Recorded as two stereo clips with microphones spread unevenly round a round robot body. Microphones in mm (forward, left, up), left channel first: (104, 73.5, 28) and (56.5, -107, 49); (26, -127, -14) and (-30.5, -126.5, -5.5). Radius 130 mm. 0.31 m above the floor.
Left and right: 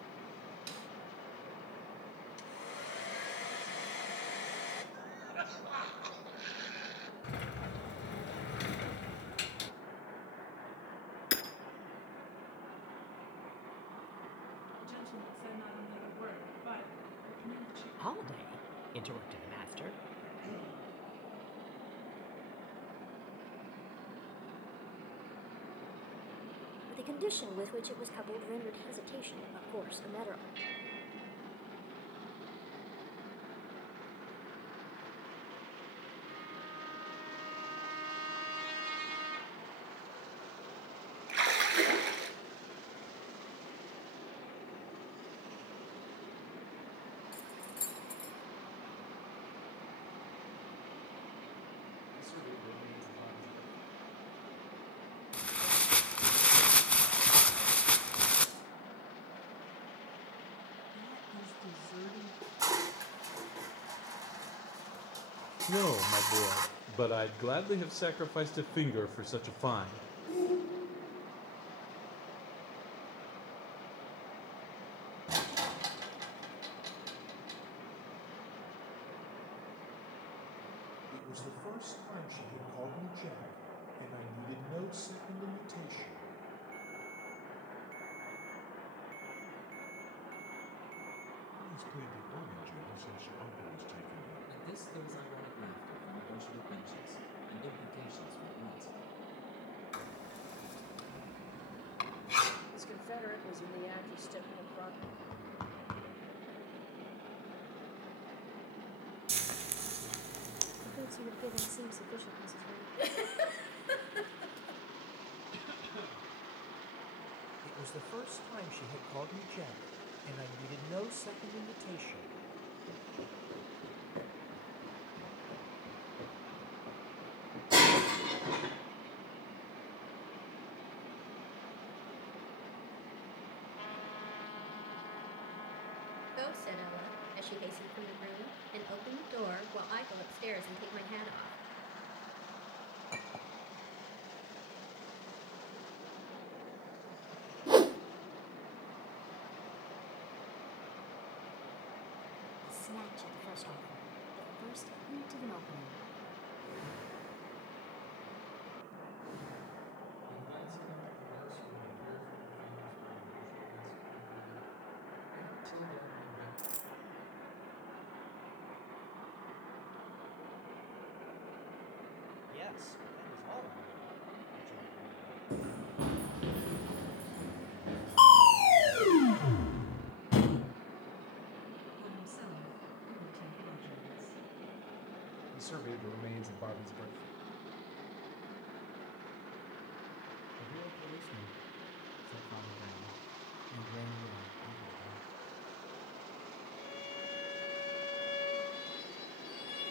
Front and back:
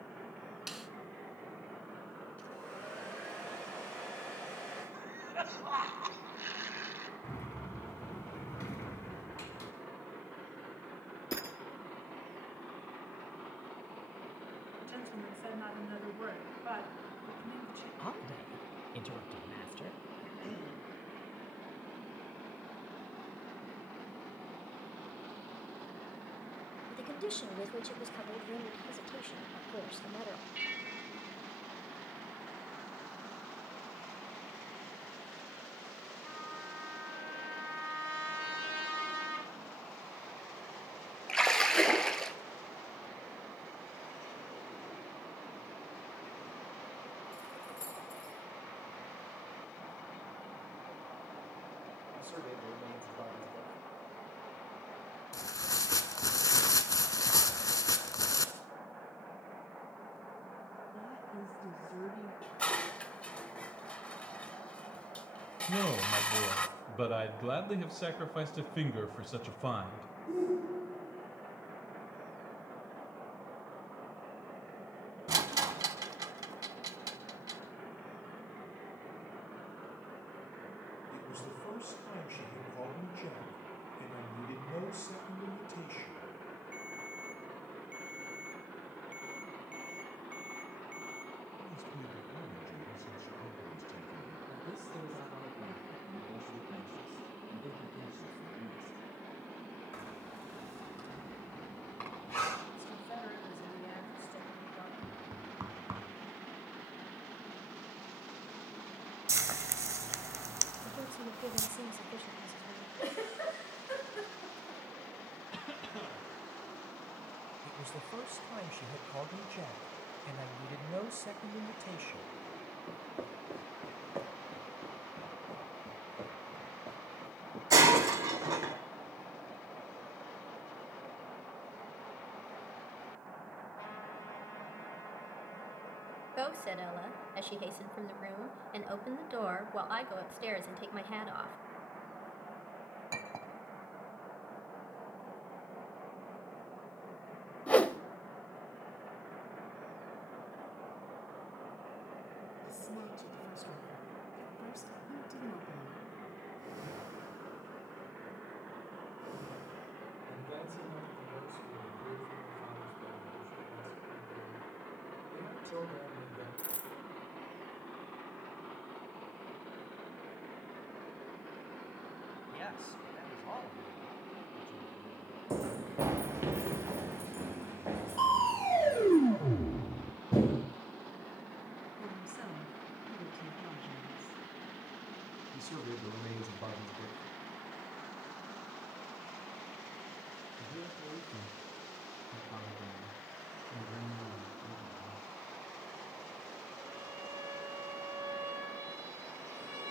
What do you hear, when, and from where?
0.7 s a snare drum: 95° right, 1.1 m
2.4 s a hair dryer: 75° left, 2.5 m
4.9 s a cough: 135° right, 2 m
7.2 s a sliding door: 55° left, 0.6 m
11.3 s hammering: 70° left, 3 m
14.8 s a woman speaking: 135° right, 4.5 m
18.0 s a woman speaking: 20° right, 1.0 m
20.2 s a cough: 75° right, 7.5 m
26.9 s a woman speaking: 20° right, 0.9 m
30.6 s a bell: 110° right, 0.8 m
36.2 s a trumpet: 65° right, 10 m
41.3 s a splash: 80° right, 1.8 m
47.3 s keys jangling: 35° left, 3 m
52.1 s a man speaking: 125° right, 8 m
55.3 s tearing paper: 10° right, 1.1 m
60.9 s a woman speaking: 70° left, 2.5 m
62.4 s dishes clattering: 35° right, 0.9 m
65.7 s a man speaking: 80° left, 0.9 m
70.3 s a shout: 105° left, 3 m
75.3 s a rattle: straight behind, 1.1 m
81.1 s a man speaking: 35° right, 6.5 m
86.7 s a ringtone: 110° right, 3 m
91.6 s a man speaking: straight ahead, 3 m
94.5 s a man speaking: 120° left, 5 m
99.9 s writing: 70° left, 3.5 m
102.7 s a woman speaking: 20° left, 1.9 m
105.0 s knocking: 145° left, 1.6 m
109.3 s frying: 160° right, 0.9 m
110.8 s a woman speaking: 175° right, 1.0 m
113.0 s a giggle: 50° left, 1.9 m
115.5 s a cough: 80° right, 2 m
117.6 s a man speaking: 175° left, 1.0 m
122.9 s footsteps: 120° right, 3 m; by 127.6 s 165° right, 7 m
127.7 s breaking glass: straight behind, 3 m
133.8 s a trumpet: 25° left, 3 m
136.4 s a woman speaking: 125° right, 1.3 m
143.1 s a clink: 175° left, 1.3 m
147.7 s a whoosh: 40° right, 0.8 m
152.6 s a woman speaking: 10° right, 3 m
156.6 s a whoosh: 160° left, 3.5 m
160.3 s a man speaking: 135° right, 9.5 m
166.6 s a dropped coin: 55° right, 1.1 m
172.5 s a man speaking: 55° right, 2 m
175.5 s running footsteps: 155° right, 1.0 m; by 179.2 s 135° right, 6 m
178.2 s crushing: 75° left, 0.7 m
182.0 s a woman speaking: 110° right, 4.5 m
185.5 s a man speaking: 145° left, 1.9 m
190.6 s a man speaking: 80° left, 2 m
196.8 s a violin: 120° left, 5 m